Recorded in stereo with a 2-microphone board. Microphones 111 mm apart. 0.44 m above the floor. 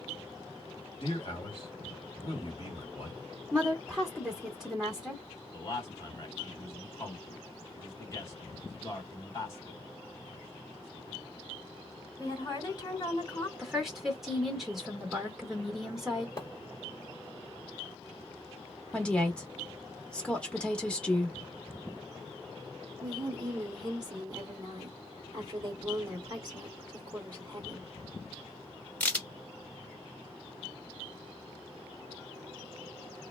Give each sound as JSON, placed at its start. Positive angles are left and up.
{"t": 1.0, "sound": "a man speaking", "side_deg": 45, "distance_m": 1.2}
{"t": 3.5, "sound": "a woman speaking", "side_deg": 0, "distance_m": 1.3}
{"t": 5.5, "sound": "a man speaking", "side_deg": 25, "distance_m": 1.5}
{"t": 12.2, "sound": "a woman speaking", "side_deg": 40, "distance_m": 1.8}
{"t": 13.6, "sound": "a woman speaking", "side_deg": -5, "distance_m": 1.2}
{"t": 16.4, "sound": "a splash", "side_deg": 35, "distance_m": 1.2}
{"t": 18.9, "sound": "a woman speaking", "side_deg": 10, "distance_m": 1.1}
{"t": 23.0, "sound": "a woman speaking", "side_deg": -40, "distance_m": 1.0}
{"t": 29.0, "sound": "a crack", "side_deg": 15, "distance_m": 1.2}